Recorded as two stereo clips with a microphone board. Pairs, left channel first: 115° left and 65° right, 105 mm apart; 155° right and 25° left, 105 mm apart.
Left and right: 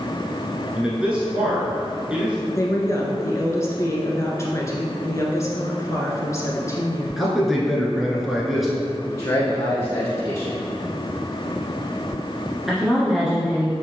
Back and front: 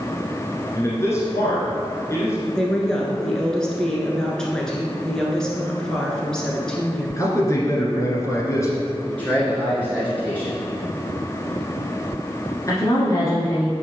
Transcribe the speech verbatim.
And at this part, it is... They were young, the eldest being about twenty, and the youngest not far from seventeen years. How could they better gratify this? Try to hide his agitation. I cannot imagine a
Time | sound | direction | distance
0.8 | a man speaking | 140° right | 1.2 m
2.5 | a woman speaking | 125° left | 1.2 m
7.2 | a man speaking | 155° right | 1.3 m
9.1 | a man speaking | 140° left | 1.2 m
12.7 | a woman speaking | 150° right | 1.5 m